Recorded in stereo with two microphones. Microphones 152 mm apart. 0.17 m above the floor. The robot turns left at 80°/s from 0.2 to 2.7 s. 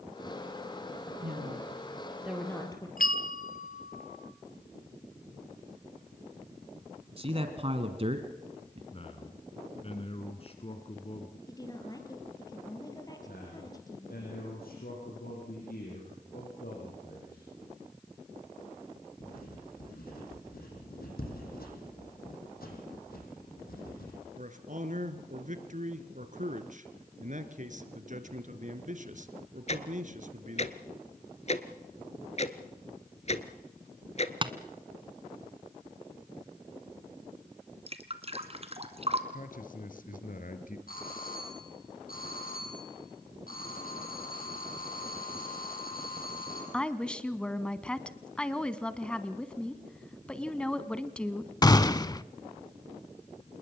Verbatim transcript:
No, there were not twenty. See that pile of dirt? Now, an arrow struck above. Did you not like it? You can only go back to the village to. An arrow struck above the ear of Doubleface. Worth honor or victory or courage. In that case, the judgment of the ambitious or pugnacious would be the. Consciousness is not ideal. I wish you were my pet. I always love to have you with me, but you know it wouldn't do.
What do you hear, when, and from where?
1.2 s a woman speaking: 70° right (ahead or behind), 4 m; by 2.9 s 25° left (ahead or behind), 4 m
3.0 s a bell: 70° left (ahead or behind), 1.3 m
7.2 s a man speaking: 40° right (ahead or behind), 1.4 m
8.9 s a man speaking: 40° left (ahead or behind), 1.7 m
11.5 s a woman speaking: 25° left (ahead or behind), 4.5 m
13.3 s a man speaking: 80° left, 7.5 m
19.2 s writing: 80° left, 6.5 m
24.4 s a man speaking: 55° right (ahead or behind), 2 m
29.7 s ticking: 45° left (ahead or behind), 1.2 m
34.4 s tapping: 35° right (ahead or behind), 1.2 m
37.9 s dripping: 40° right (ahead or behind), 2 m
39.3 s a man speaking: 65° left (ahead or behind), 2 m
40.9 s a doorbell: 70° left (ahead or behind), 8 m
46.7 s a woman speaking: 5° left (ahead or behind), 1.1 m
51.6 s a gunshot: 25° left (ahead or behind), 0.6 m